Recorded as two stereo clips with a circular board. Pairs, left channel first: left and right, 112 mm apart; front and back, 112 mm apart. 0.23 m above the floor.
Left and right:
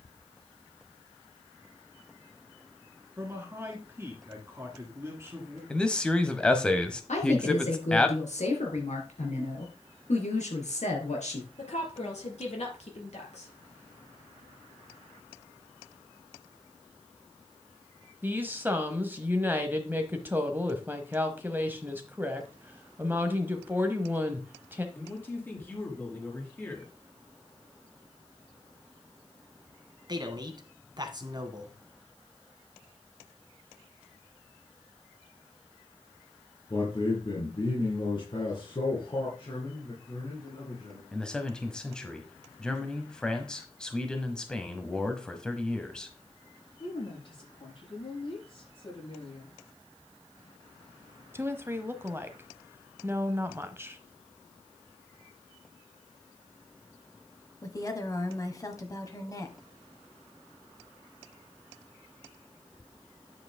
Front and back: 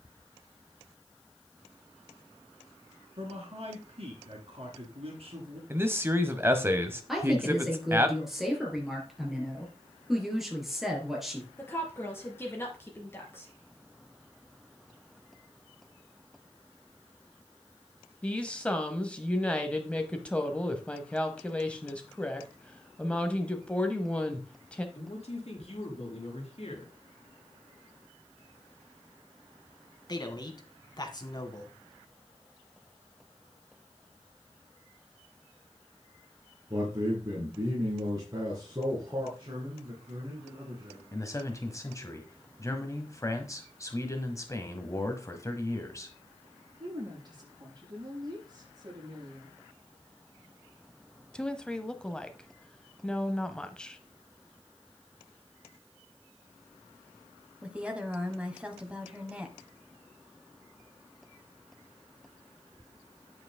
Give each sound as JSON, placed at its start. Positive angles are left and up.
{"t": 3.2, "sound": "a man speaking", "azimuth_deg": -155, "distance_m": 2.5}
{"t": 5.7, "sound": "a man speaking", "azimuth_deg": 160, "distance_m": 1.0}
{"t": 7.1, "sound": "a woman speaking", "azimuth_deg": 95, "distance_m": 3.5}
{"t": 11.6, "sound": "a woman speaking", "azimuth_deg": 70, "distance_m": 4.5}
{"t": 18.2, "sound": "a woman speaking", "azimuth_deg": -60, "distance_m": 1.1}
{"t": 24.9, "sound": "a man speaking", "azimuth_deg": 20, "distance_m": 4.0}
{"t": 30.1, "sound": "a man speaking", "azimuth_deg": -45, "distance_m": 1.7}
{"t": 36.7, "sound": "a man speaking", "azimuth_deg": 130, "distance_m": 3.0}
{"t": 39.4, "sound": "a man speaking", "azimuth_deg": 135, "distance_m": 3.5}
{"t": 41.1, "sound": "a man speaking", "azimuth_deg": 15, "distance_m": 1.5}
{"t": 46.8, "sound": "a woman speaking", "azimuth_deg": 130, "distance_m": 6.5}
{"t": 51.3, "sound": "a woman speaking", "azimuth_deg": -70, "distance_m": 1.0}
{"t": 57.6, "sound": "a woman speaking", "azimuth_deg": 110, "distance_m": 1.7}